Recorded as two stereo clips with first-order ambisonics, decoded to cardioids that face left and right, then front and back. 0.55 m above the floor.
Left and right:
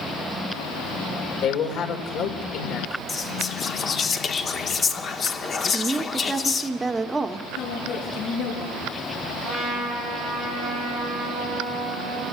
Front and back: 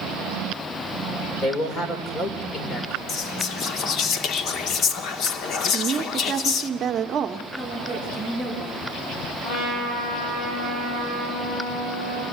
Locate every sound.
1.4 s a man speaking: 65° left, 2 m
3.1 s whispering: 35° left, 0.8 m
5.7 s a woman speaking: 160° right, 0.8 m
7.5 s a woman speaking: 65° left, 7.5 m
9.4 s a trumpet: 20° left, 9.5 m